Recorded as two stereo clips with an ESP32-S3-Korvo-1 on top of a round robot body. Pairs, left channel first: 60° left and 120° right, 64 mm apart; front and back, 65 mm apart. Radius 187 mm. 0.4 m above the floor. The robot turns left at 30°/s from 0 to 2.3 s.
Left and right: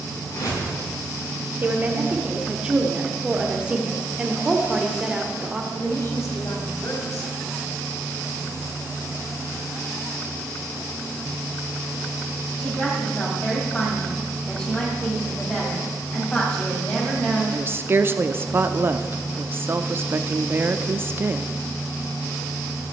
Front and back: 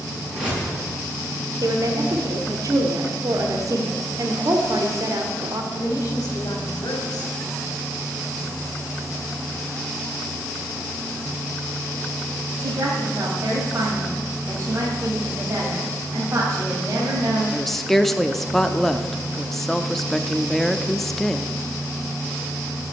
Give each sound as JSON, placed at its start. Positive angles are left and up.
{"t": 0.3, "sound": "a whoosh", "azimuth_deg": 105, "distance_m": 5.0}
{"t": 1.6, "sound": "a woman speaking", "azimuth_deg": -175, "distance_m": 2.0}
{"t": 5.7, "sound": "a woman speaking", "azimuth_deg": 20, "distance_m": 3.5}
{"t": 12.6, "sound": "a woman speaking", "azimuth_deg": 130, "distance_m": 3.0}
{"t": 17.5, "sound": "a woman speaking", "azimuth_deg": -85, "distance_m": 1.0}